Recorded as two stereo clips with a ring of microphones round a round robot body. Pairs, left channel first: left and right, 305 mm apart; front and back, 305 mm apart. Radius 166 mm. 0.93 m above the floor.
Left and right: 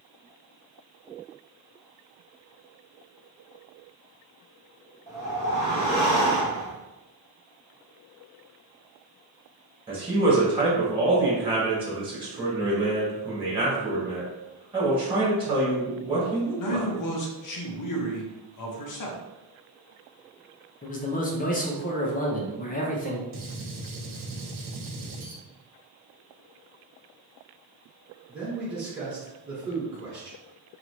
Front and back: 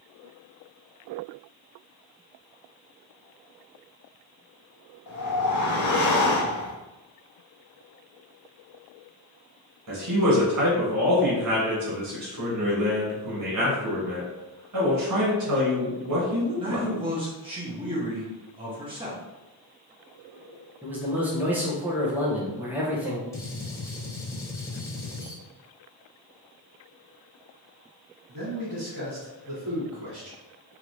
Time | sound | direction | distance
5.1 | a whoosh | 25° left | 0.7 m
9.9 | a man speaking | 160° right | 1.8 m
16.6 | a man speaking | 105° left | 0.8 m
20.8 | a man speaking | 100° left | 0.6 m
23.3 | a gunshot | 80° right | 1.0 m
28.3 | a man speaking | 160° right | 1.5 m